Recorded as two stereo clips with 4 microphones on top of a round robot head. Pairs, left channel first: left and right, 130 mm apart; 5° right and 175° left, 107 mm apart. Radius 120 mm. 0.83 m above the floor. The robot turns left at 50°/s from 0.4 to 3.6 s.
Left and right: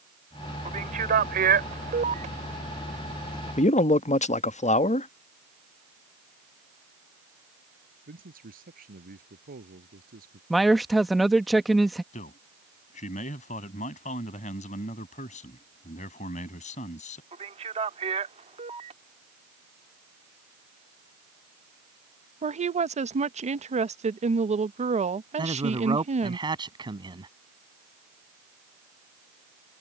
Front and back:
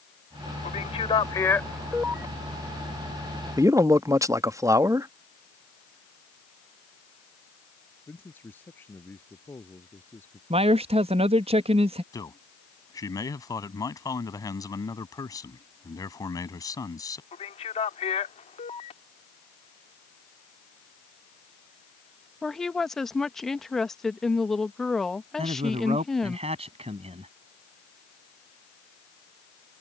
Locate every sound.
0.7 s a man speaking: 40° right; by 2.3 s 120° right
3.6 s a man speaking: 115° left
8.1 s a man speaking: 85° right
10.5 s a man speaking: straight behind
12.1 s a man speaking: 50° left
17.3 s a man speaking: 40° right
22.4 s a woman speaking: 95° right
25.4 s a man speaking: 145° right